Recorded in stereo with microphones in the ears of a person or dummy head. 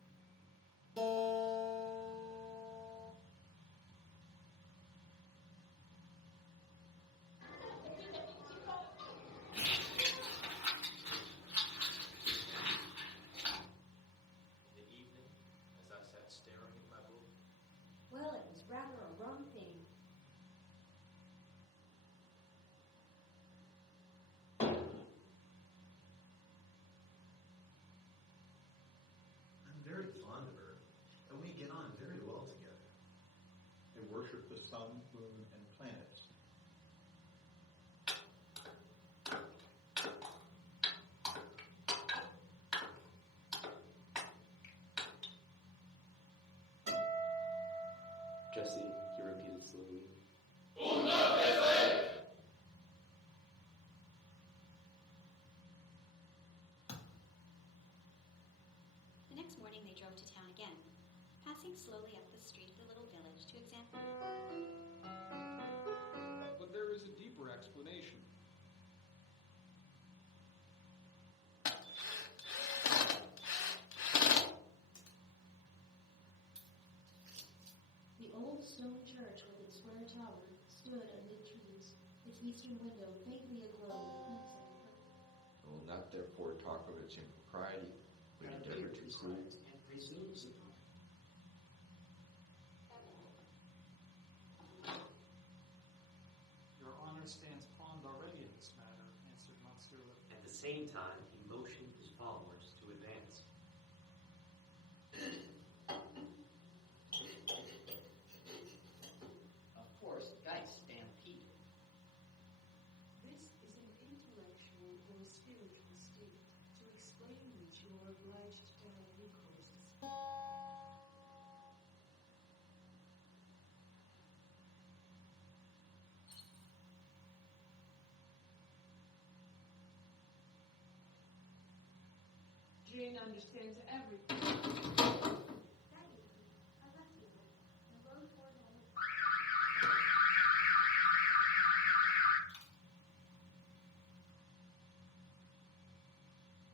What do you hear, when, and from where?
1.0 s a guitar: centre (ahead or behind), 0.9 m
7.4 s laughter: 55° left (ahead or behind), 1.3 m
9.5 s crumpling: 10° right (ahead or behind), 1.8 m
14.6 s a man speaking: centre (ahead or behind), 1.3 m
18.1 s a woman speaking: 15° right (ahead or behind), 1.5 m
24.6 s hammering: 25° left (ahead or behind), 1.5 m
29.6 s a man speaking: 5° right (ahead or behind), 1.4 m
33.9 s a man speaking: 10° right (ahead or behind), 1.1 m
38.1 s chopping: 5° right (ahead or behind), 1.6 m
44.6 s a finger snap: 65° left (ahead or behind), 1.5 m
46.9 s a guitar: 45° right (ahead or behind), 2 m
48.5 s a man speaking: centre (ahead or behind), 0.6 m
50.8 s a shout: centre (ahead or behind), 0.7 m
56.9 s a thud: 40° left (ahead or behind), 1.1 m
59.3 s a woman speaking: 30° left (ahead or behind), 0.7 m
63.9 s a piano: 20° right (ahead or behind), 1.3 m
66.6 s a man speaking: 35° left (ahead or behind), 0.6 m
71.7 s a drill: 70° left (ahead or behind), 0.6 m
74.9 s a finger snap: 70° left (ahead or behind), 1.0 m
76.5 s scissors: 40° right (ahead or behind), 1.1 m
78.2 s a woman speaking: 15° right (ahead or behind), 1.1 m
83.9 s a guitar: 5° right (ahead or behind), 1.8 m
85.6 s a man speaking: 30° right (ahead or behind), 0.5 m
88.4 s a man speaking: 55° left (ahead or behind), 1.3 m
92.9 s a drawer: 30° left (ahead or behind), 1.3 m
96.8 s a man speaking: 15° right (ahead or behind), 0.5 m
100.3 s a man speaking: 85° right, 1.0 m
105.1 s chopping: 25° right (ahead or behind), 2 m
109.8 s a man speaking: 50° left (ahead or behind), 1.5 m
113.1 s a woman speaking: 20° right (ahead or behind), 2 m
120.0 s a guitar: 50° left (ahead or behind), 0.6 m
126.3 s a dropped coin: 45° left (ahead or behind), 1.1 m
132.8 s a woman speaking: 80° left, 1.5 m
134.3 s a rattle: 30° left (ahead or behind), 0.5 m
135.9 s a woman speaking: 55° left (ahead or behind), 1.1 m
139.0 s an alarm: 45° left (ahead or behind), 0.7 m
142.5 s a dropped coin: 35° left (ahead or behind), 1.5 m